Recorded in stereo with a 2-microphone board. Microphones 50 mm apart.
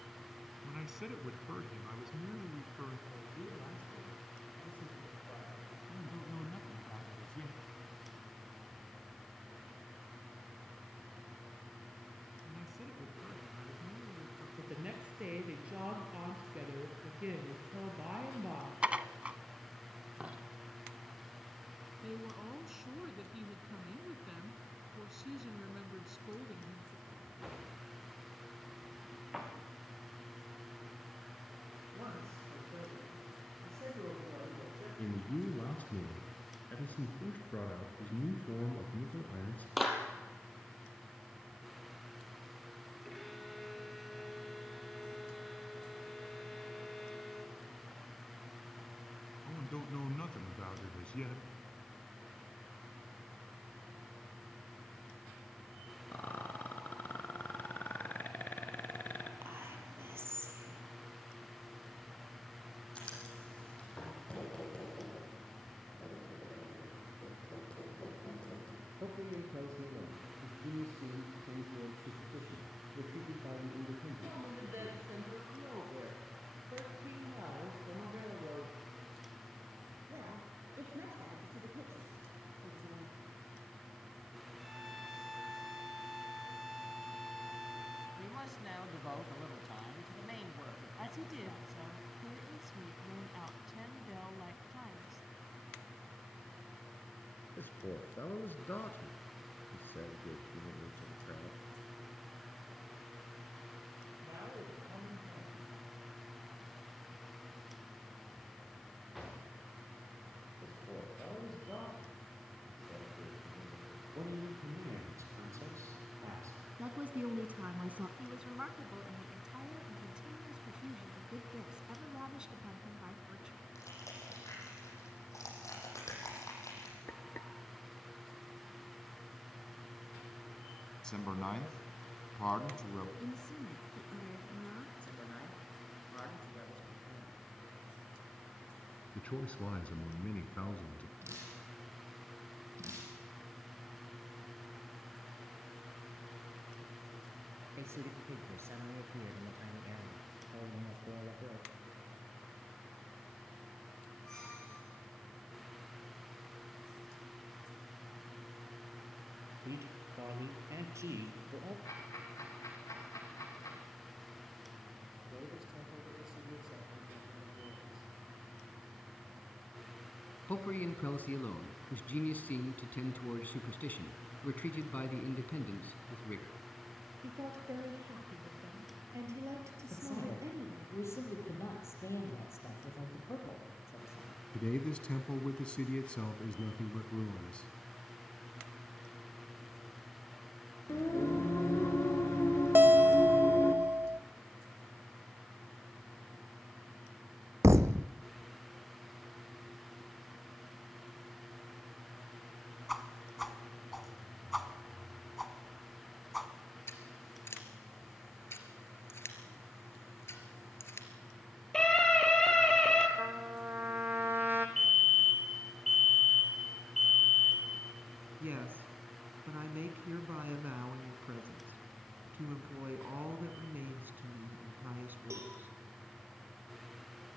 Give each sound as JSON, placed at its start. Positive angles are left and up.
{"t": 0.6, "sound": "a man speaking", "side_deg": -5, "distance_m": 1.2}
{"t": 3.1, "sound": "a man speaking", "side_deg": 25, "distance_m": 8.0}
{"t": 5.9, "sound": "a man speaking", "side_deg": 20, "distance_m": 1.3}
{"t": 12.4, "sound": "a man speaking", "side_deg": -5, "distance_m": 1.6}
{"t": 14.6, "sound": "a woman speaking", "side_deg": -25, "distance_m": 3.0}
{"t": 18.8, "sound": "dishes clattering", "side_deg": -25, "distance_m": 0.8}
{"t": 20.2, "sound": "a dropped coin", "side_deg": -25, "distance_m": 2.0}
{"t": 22.0, "sound": "a woman speaking", "side_deg": -10, "distance_m": 1.4}
{"t": 27.1, "sound": "a drawer", "side_deg": -10, "distance_m": 4.0}
{"t": 31.9, "sound": "a man speaking", "side_deg": -65, "distance_m": 7.0}
{"t": 35.0, "sound": "a man speaking", "side_deg": 30, "distance_m": 2.0}
{"t": 39.8, "sound": "a clap", "side_deg": -5, "distance_m": 3.5}
{"t": 43.0, "sound": "a violin", "side_deg": 0, "distance_m": 1.3}
{"t": 49.5, "sound": "a man speaking", "side_deg": 25, "distance_m": 1.2}
{"t": 56.1, "sound": "a rattle", "side_deg": 35, "distance_m": 2.0}
{"t": 59.4, "sound": "whispering", "side_deg": -50, "distance_m": 5.5}
{"t": 63.0, "sound": "writing", "side_deg": 20, "distance_m": 7.5}
{"t": 69.0, "sound": "a man speaking", "side_deg": -70, "distance_m": 4.0}
{"t": 74.2, "sound": "a woman speaking", "side_deg": -50, "distance_m": 3.5}
{"t": 80.1, "sound": "a woman speaking", "side_deg": -55, "distance_m": 3.5}
{"t": 84.6, "sound": "a violin", "side_deg": 0, "distance_m": 2.0}
{"t": 88.2, "sound": "a man speaking", "side_deg": 0, "distance_m": 1.2}
{"t": 91.0, "sound": "a woman speaking", "side_deg": -5, "distance_m": 1.2}
{"t": 97.6, "sound": "a man speaking", "side_deg": 40, "distance_m": 1.7}
{"t": 104.2, "sound": "a man speaking", "side_deg": -75, "distance_m": 7.0}
{"t": 109.2, "sound": "a drawer", "side_deg": 0, "distance_m": 5.0}
{"t": 110.6, "sound": "a man speaking", "side_deg": 5, "distance_m": 5.0}
{"t": 114.2, "sound": "a woman speaking", "side_deg": -75, "distance_m": 6.0}
{"t": 116.8, "sound": "a woman speaking", "side_deg": -35, "distance_m": 1.3}
{"t": 118.2, "sound": "a woman speaking", "side_deg": -20, "distance_m": 1.6}
{"t": 123.8, "sound": "crushing", "side_deg": 80, "distance_m": 6.5}
{"t": 127.1, "sound": "frying", "side_deg": 45, "distance_m": 1.1}
{"t": 131.0, "sound": "a man speaking", "side_deg": 15, "distance_m": 1.4}
{"t": 133.2, "sound": "a woman speaking", "side_deg": 10, "distance_m": 1.6}
{"t": 135.0, "sound": "a man speaking", "side_deg": 20, "distance_m": 3.0}
{"t": 139.2, "sound": "a man speaking", "side_deg": 25, "distance_m": 1.4}
{"t": 141.2, "sound": "dripping", "side_deg": -65, "distance_m": 5.5}
{"t": 147.8, "sound": "a man speaking", "side_deg": -60, "distance_m": 2.5}
{"t": 154.2, "sound": "a squeak", "side_deg": 10, "distance_m": 6.0}
{"t": 159.7, "sound": "a man speaking", "side_deg": -65, "distance_m": 3.0}
{"t": 161.8, "sound": "ticking", "side_deg": 85, "distance_m": 8.5}
{"t": 165.2, "sound": "a man speaking", "side_deg": -10, "distance_m": 5.5}
{"t": 170.5, "sound": "a man speaking", "side_deg": 35, "distance_m": 1.7}
{"t": 177.2, "sound": "a woman speaking", "side_deg": -65, "distance_m": 4.5}
{"t": 179.9, "sound": "a man speaking", "side_deg": 60, "distance_m": 5.0}
{"t": 184.5, "sound": "a man speaking", "side_deg": 20, "distance_m": 1.1}
{"t": 190.9, "sound": "singing", "side_deg": 55, "distance_m": 2.5}
{"t": 192.8, "sound": "a guitar", "side_deg": -40, "distance_m": 0.5}
{"t": 197.6, "sound": "a thud", "side_deg": -65, "distance_m": 0.8}
{"t": 202.9, "sound": "a whoosh", "side_deg": 0, "distance_m": 1.6}
{"t": 206.9, "sound": "scissors", "side_deg": 55, "distance_m": 2.5}
{"t": 211.7, "sound": "a scream", "side_deg": 15, "distance_m": 3.5}
{"t": 213.2, "sound": "a trumpet", "side_deg": -45, "distance_m": 1.7}
{"t": 214.8, "sound": "a fire alarm", "side_deg": 5, "distance_m": 6.5}
{"t": 218.4, "sound": "a woman speaking", "side_deg": -40, "distance_m": 2.0}
{"t": 225.3, "sound": "a cowbell", "side_deg": -70, "distance_m": 4.0}